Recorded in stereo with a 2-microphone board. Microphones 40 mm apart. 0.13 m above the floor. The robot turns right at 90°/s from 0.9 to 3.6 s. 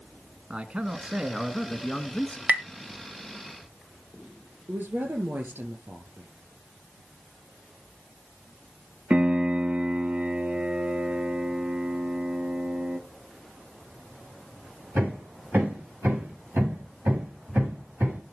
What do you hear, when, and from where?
0.5 s a man speaking: 20° right (ahead or behind), 1.8 m; by 2.4 s 25° left (ahead or behind), 1.8 m
2.5 s tapping: 40° right (ahead or behind), 0.9 m; by 2.6 s 30° right (ahead or behind), 0.9 m
4.7 s a woman speaking: 60° right (ahead or behind), 4.5 m
9.1 s a piano: 35° right (ahead or behind), 1.4 m
14.9 s hammering: 50° right (ahead or behind), 10 m